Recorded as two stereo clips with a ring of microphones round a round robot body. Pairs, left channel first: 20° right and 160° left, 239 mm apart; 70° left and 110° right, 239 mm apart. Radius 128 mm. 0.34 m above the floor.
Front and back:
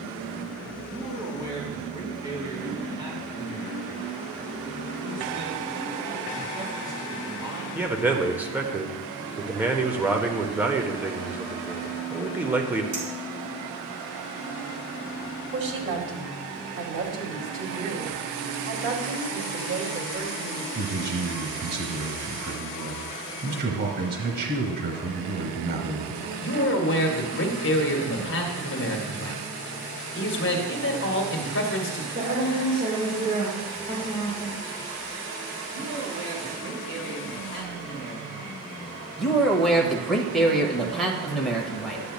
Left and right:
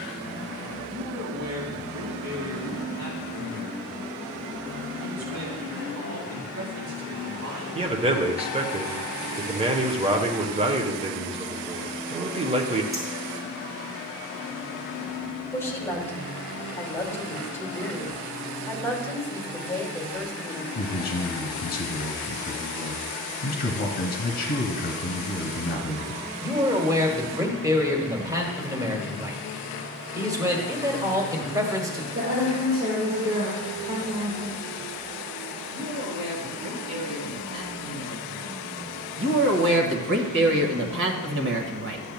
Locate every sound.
0.9 s a man speaking: 135° right, 3 m
7.8 s a man speaking: 130° right, 0.9 m
12.9 s a clink: 170° left, 3 m
15.5 s a woman speaking: 145° left, 2.0 m
20.8 s a man speaking: 115° left, 1.6 m
26.4 s a man speaking: 40° right, 1.4 m
32.1 s a woman speaking: 155° right, 2.5 m
35.7 s a man speaking: straight behind, 4.5 m
39.2 s a man speaking: 110° right, 1.4 m